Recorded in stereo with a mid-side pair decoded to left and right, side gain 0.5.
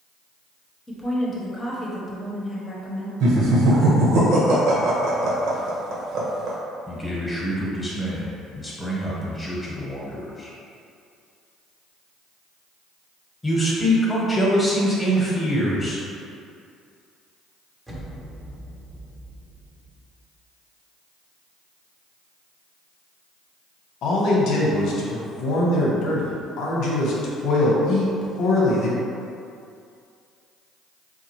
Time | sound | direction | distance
0.9 | a woman speaking | 25° left | 1.0 m
3.2 | laughter | 65° right | 1.2 m
6.9 | a man speaking | 10° left | 1.3 m
13.4 | a man speaking | 15° left | 1.2 m
17.9 | an explosion | 15° right | 0.9 m
24.0 | a man speaking | 70° left | 1.0 m